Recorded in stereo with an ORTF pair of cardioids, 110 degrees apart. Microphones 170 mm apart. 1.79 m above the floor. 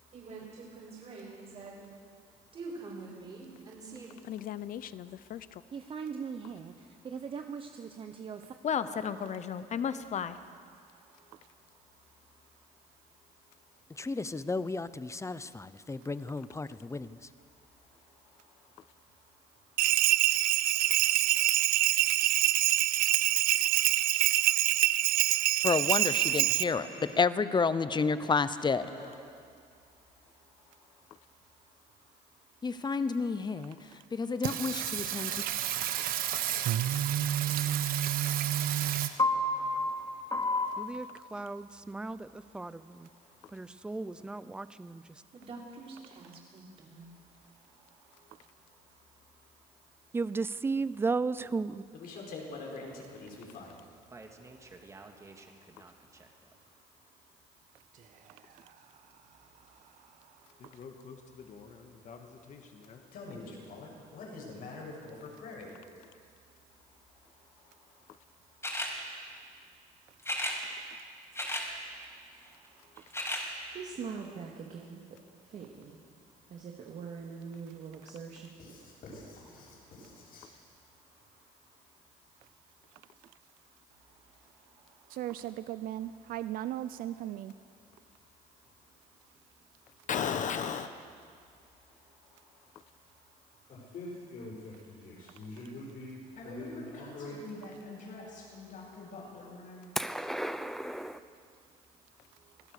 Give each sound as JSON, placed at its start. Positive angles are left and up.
{"t": 0.1, "sound": "a woman speaking", "azimuth_deg": -45, "distance_m": 8.5}
{"t": 4.2, "sound": "a woman speaking", "azimuth_deg": 65, "distance_m": 0.8}
{"t": 5.7, "sound": "a woman speaking", "azimuth_deg": -35, "distance_m": 1.0}
{"t": 8.6, "sound": "a woman speaking", "azimuth_deg": 45, "distance_m": 1.0}
{"t": 13.9, "sound": "a man speaking", "azimuth_deg": 20, "distance_m": 0.7}
{"t": 19.8, "sound": "a bell", "azimuth_deg": -65, "distance_m": 0.6}
{"t": 25.6, "sound": "a woman speaking", "azimuth_deg": 30, "distance_m": 0.8}
{"t": 32.6, "sound": "a woman speaking", "azimuth_deg": 25, "distance_m": 0.7}
{"t": 34.4, "sound": "singing", "azimuth_deg": -70, "distance_m": 1.2}
{"t": 39.2, "sound": "a piano", "azimuth_deg": 25, "distance_m": 3.0}
{"t": 40.8, "sound": "a woman speaking", "azimuth_deg": -5, "distance_m": 0.7}
{"t": 45.3, "sound": "a woman speaking", "azimuth_deg": -40, "distance_m": 6.0}
{"t": 50.1, "sound": "a woman speaking", "azimuth_deg": -15, "distance_m": 0.6}
{"t": 51.9, "sound": "a man speaking", "azimuth_deg": 70, "distance_m": 5.0}
{"t": 54.1, "sound": "a man speaking", "azimuth_deg": -20, "distance_m": 3.0}
{"t": 57.9, "sound": "whispering", "azimuth_deg": -55, "distance_m": 1.5}
{"t": 60.6, "sound": "a man speaking", "azimuth_deg": 50, "distance_m": 1.8}
{"t": 63.1, "sound": "a man speaking", "azimuth_deg": 70, "distance_m": 7.5}
{"t": 68.6, "sound": "a camera shutter", "azimuth_deg": 15, "distance_m": 4.5}
{"t": 73.8, "sound": "a woman speaking", "azimuth_deg": -50, "distance_m": 2.5}
{"t": 78.6, "sound": "writing", "azimuth_deg": 70, "distance_m": 9.0}
{"t": 85.1, "sound": "a woman speaking", "azimuth_deg": -70, "distance_m": 0.6}
{"t": 90.1, "sound": "an explosion", "azimuth_deg": 55, "distance_m": 1.1}
{"t": 93.7, "sound": "a man speaking", "azimuth_deg": 60, "distance_m": 7.5}
{"t": 96.3, "sound": "a woman speaking", "azimuth_deg": 65, "distance_m": 7.5}
{"t": 100.0, "sound": "a gunshot", "azimuth_deg": 0, "distance_m": 0.7}